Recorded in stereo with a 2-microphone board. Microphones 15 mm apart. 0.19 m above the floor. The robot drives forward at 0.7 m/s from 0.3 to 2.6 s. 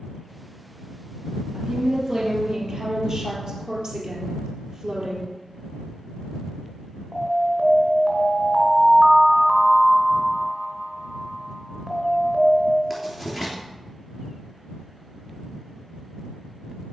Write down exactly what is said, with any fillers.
A few minutes later, we encountered the shark's corpse again, floating.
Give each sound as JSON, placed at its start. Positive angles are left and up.
{"t": 1.5, "sound": "a woman speaking", "side_deg": -65, "distance_m": 4.0}
{"t": 7.1, "sound": "an alarm", "side_deg": -50, "distance_m": 3.0}
{"t": 12.9, "sound": "writing", "side_deg": -20, "distance_m": 3.0}